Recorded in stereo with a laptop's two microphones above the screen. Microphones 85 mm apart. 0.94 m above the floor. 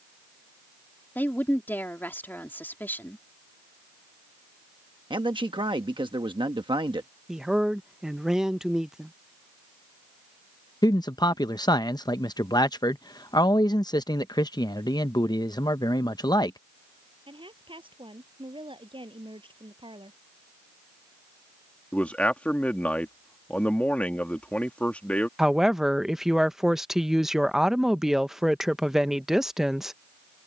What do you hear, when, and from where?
1.1 s a woman speaking: 20° left (ahead or behind)
5.1 s a man speaking: 70° right (ahead or behind)
7.3 s a man speaking: 5° right (ahead or behind)
10.8 s a man speaking: 55° left (ahead or behind)
17.3 s a woman speaking: 90° right
21.9 s a man speaking: 15° left (ahead or behind)
25.4 s a woman speaking: 5° right (ahead or behind)